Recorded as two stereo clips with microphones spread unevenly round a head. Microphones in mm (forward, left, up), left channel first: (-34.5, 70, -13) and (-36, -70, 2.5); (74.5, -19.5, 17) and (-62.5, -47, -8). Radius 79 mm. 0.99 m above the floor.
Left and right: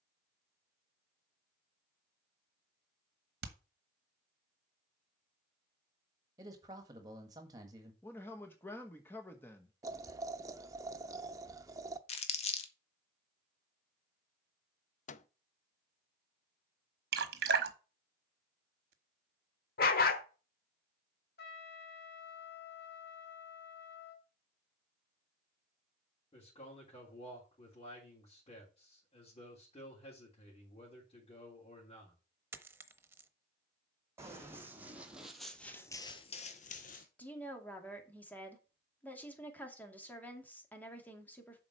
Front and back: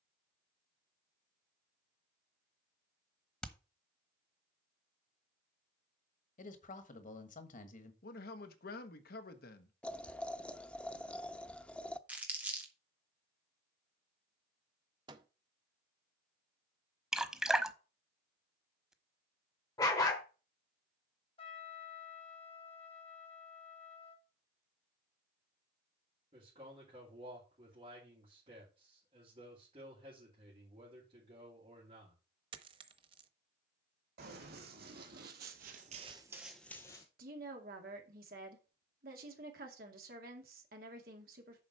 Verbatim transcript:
It is profitable and sometimes even Wonder how much ground we covered then. Raskolnikov walked with lagging steps, as though still hesitating whether to go or not. "Do you know, Robert," he said, "that she's been accustomed to servants and everything super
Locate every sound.
3.4 s hammering: 75° right, 1.0 m
6.4 s a man speaking: 20° right, 1.5 m
8.0 s a man speaking: 20° left, 1.2 m
9.8 s boiling: 50° right, 0.6 m
12.1 s crumpling: 120° left, 1.2 m
15.1 s a microwave: 125° left, 0.6 m
17.1 s dripping: 80° right, 1.0 m
19.8 s a dog barking: 70° left, 1.1 m
21.4 s a trumpet: 65° left, 1.2 m
26.3 s a man speaking: 140° left, 3.5 m
32.5 s a dropped coin: 135° right, 0.8 m
34.2 s running footsteps: 160° right, 3 m; by 37.1 s 65° left, 1.7 m
37.2 s a woman speaking: 165° left, 2 m